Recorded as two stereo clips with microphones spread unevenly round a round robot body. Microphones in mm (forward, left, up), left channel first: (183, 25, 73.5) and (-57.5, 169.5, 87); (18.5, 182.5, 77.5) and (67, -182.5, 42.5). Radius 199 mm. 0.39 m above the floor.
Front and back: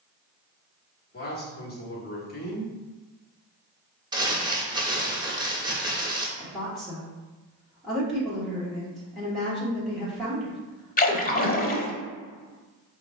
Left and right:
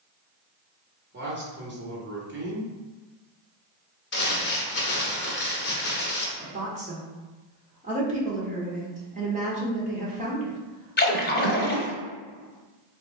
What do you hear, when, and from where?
1.1 s a man speaking: 55° right, 1.4 m
4.1 s crumpling: 85° left, 1.1 m
6.4 s a woman speaking: 115° right, 1.2 m
11.0 s a splash: 30° left, 0.8 m